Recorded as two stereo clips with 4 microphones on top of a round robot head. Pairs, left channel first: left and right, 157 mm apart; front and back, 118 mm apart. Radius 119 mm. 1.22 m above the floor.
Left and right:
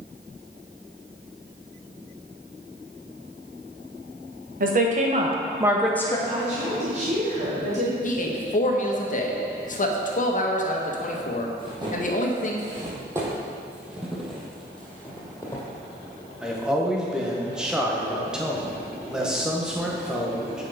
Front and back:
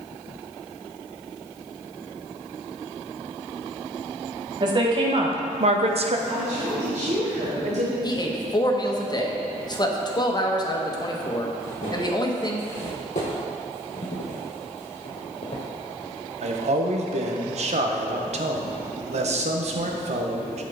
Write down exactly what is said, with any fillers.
As they came up, Margaret struck. I tried to cheer her, but didn't. He ate four meals a day, slept twelve hours out of the twenty-four, and the only thing. I've always been shy of Tony, lest some smart fellow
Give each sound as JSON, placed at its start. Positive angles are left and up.
{"t": 4.6, "sound": "a woman speaking", "azimuth_deg": -120, "distance_m": 1.5}
{"t": 6.3, "sound": "a woman speaking", "azimuth_deg": -140, "distance_m": 2.5}
{"t": 8.0, "sound": "a man speaking", "azimuth_deg": 55, "distance_m": 1.5}
{"t": 11.6, "sound": "footsteps", "azimuth_deg": -35, "distance_m": 4.0}
{"t": 16.4, "sound": "a man speaking", "azimuth_deg": -175, "distance_m": 1.2}